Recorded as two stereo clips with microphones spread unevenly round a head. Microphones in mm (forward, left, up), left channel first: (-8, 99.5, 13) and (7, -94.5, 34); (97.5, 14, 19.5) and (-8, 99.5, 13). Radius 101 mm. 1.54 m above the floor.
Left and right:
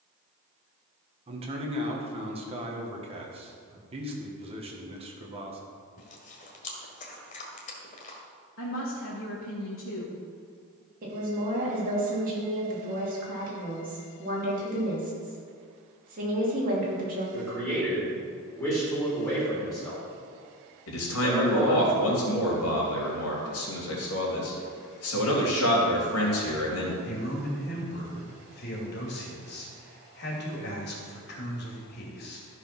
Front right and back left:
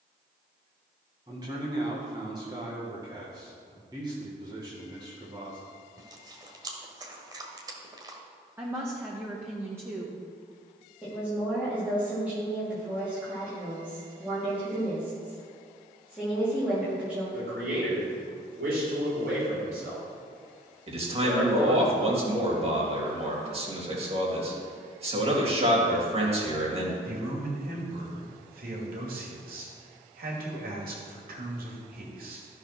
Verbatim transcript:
On turning out, found sky overcast, a beastly position, Miss Scravaza. I must have your opinion too. It was more as though some genie of the forest-clad hills wandered through the mists, singing as he went with the joke. The creator wished to look away from himself. It is time we were off once more, Bob, I remarked as soon as I saw this. So another shot at our friends here, and then... The Roman Emperor, Theodosius, had to ask for terms of peace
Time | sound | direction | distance
1.3 | a man speaking | 150° right | 1.6 m
6.0 | chewing | 110° left | 1.4 m
8.6 | a woman speaking | 70° left | 1.5 m
11.0 | a woman speaking | 135° right | 3 m
17.3 | a man speaking | straight behind | 3.5 m
20.9 | a man speaking | 100° left | 3 m
27.0 | a man speaking | 135° left | 2.5 m